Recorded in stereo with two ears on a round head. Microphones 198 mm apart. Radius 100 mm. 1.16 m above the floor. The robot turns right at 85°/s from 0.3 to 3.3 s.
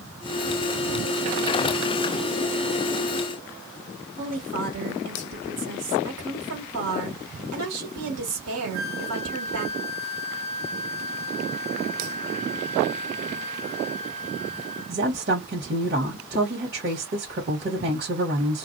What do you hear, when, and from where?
4.2 s a woman speaking: 85° right, 2.0 m
8.7 s a flute: 30° right (ahead or behind), 1.5 m
14.9 s a woman speaking: 45° right (ahead or behind), 1.3 m